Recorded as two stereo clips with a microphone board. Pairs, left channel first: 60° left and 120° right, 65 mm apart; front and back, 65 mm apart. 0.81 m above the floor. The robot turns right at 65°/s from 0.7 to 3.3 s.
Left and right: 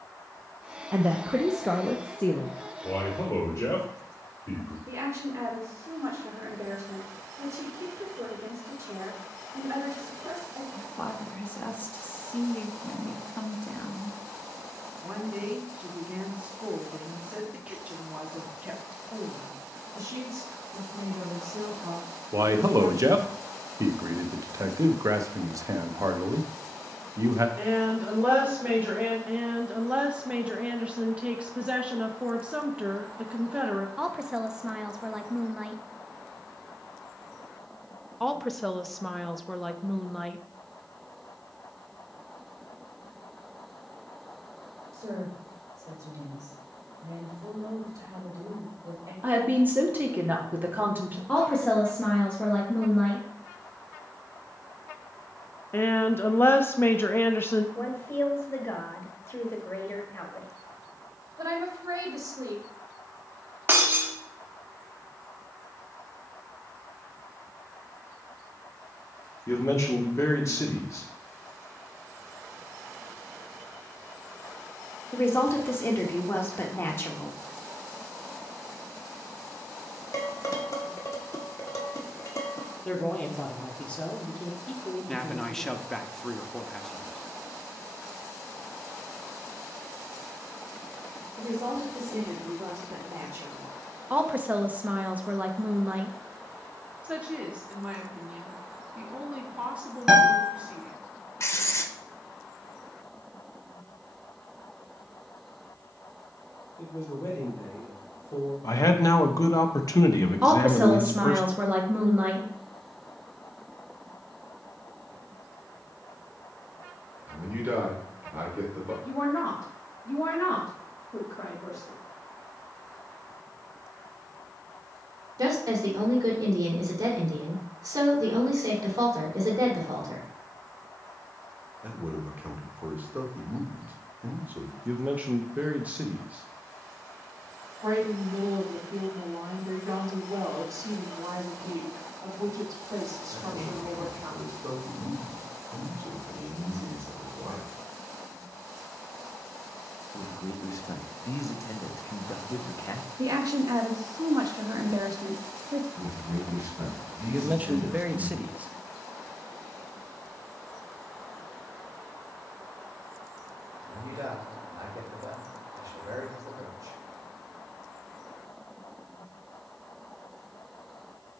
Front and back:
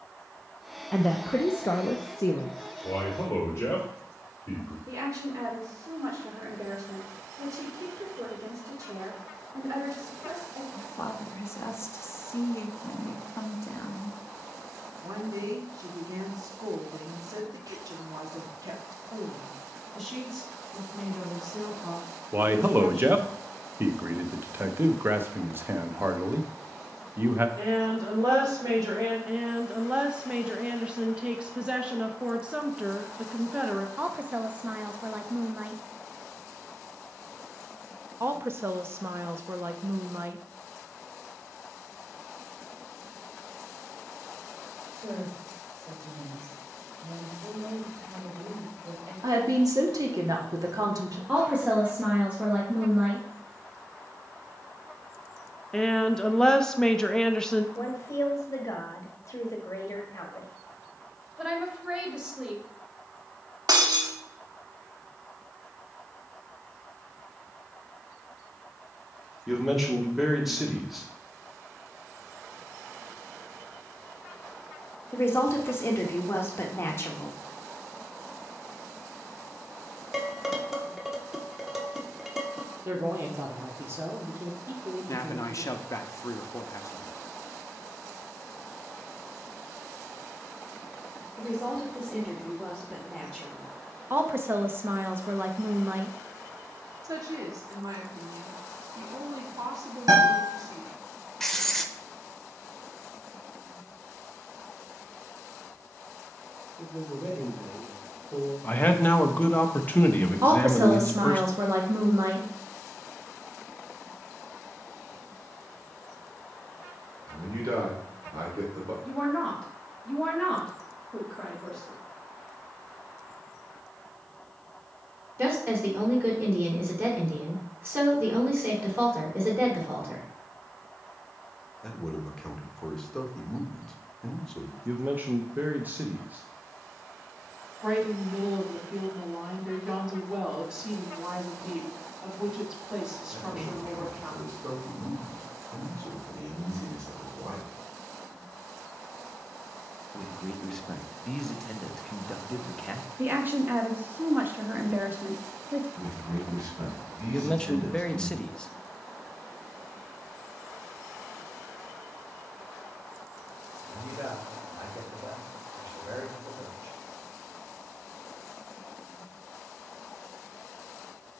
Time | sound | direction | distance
0.9 | a woman speaking | 80° right | 0.6 m
2.8 | a man speaking | 25° left | 2.5 m
4.9 | a woman speaking | 155° right | 2.5 m
10.8 | a woman speaking | 15° left | 0.8 m
15.0 | a woman speaking | 175° left | 1.3 m
19.9 | a woman speaking | 95° right | 1.7 m
22.3 | a man speaking | 130° right | 0.6 m
27.6 | a woman speaking | straight behind | 2.5 m
29.3 | a woman speaking | 140° right | 0.6 m
34.0 | a woman speaking | straight behind | 0.6 m
38.2 | a woman speaking | 150° left | 0.6 m
44.9 | a woman speaking | 150° right | 3.5 m
49.2 | a woman speaking | 175° right | 1.4 m
51.3 | a woman speaking | 125° left | 1.2 m
55.7 | a woman speaking | 75° left | 0.6 m
57.8 | a woman speaking | 25° left | 1.5 m
61.4 | a woman speaking | 105° right | 1.8 m
63.7 | breaking glass | 175° right | 1.0 m
69.5 | a man speaking | 95° left | 1.7 m
75.1 | a woman speaking | 30° left | 1.3 m
80.1 | dishes clattering | 100° left | 1.2 m
82.8 | a man speaking | 130° left | 1.4 m
85.1 | a man speaking | 20° right | 0.6 m
91.4 | a woman speaking | 105° right | 1.5 m
94.1 | a woman speaking | 165° right | 0.8 m
97.0 | a woman speaking | 170° left | 1.4 m
100.1 | a guitar | 160° left | 3 m
101.4 | writing | 85° left | 0.6 m
106.8 | a man speaking | 100° left | 3 m
108.6 | a man speaking | 60° left | 0.8 m
110.4 | a woman speaking | 175° right | 1.4 m
117.3 | a man speaking | 175° right | 2.5 m
119.0 | a woman speaking | 80° left | 2.0 m
125.4 | a woman speaking | 125° right | 2.5 m
131.8 | a man speaking | 75° right | 1.1 m
134.8 | a man speaking | 160° right | 0.6 m
137.8 | a woman speaking | 105° right | 2 m
143.3 | a man speaking | 155° right | 3 m
150.1 | a man speaking | 85° left | 0.9 m
153.2 | a woman speaking | 120° right | 1.1 m
156.0 | a man speaking | 160° right | 3.5 m
157.3 | a man speaking | 65° right | 0.5 m
163.8 | a man speaking | 140° right | 2.5 m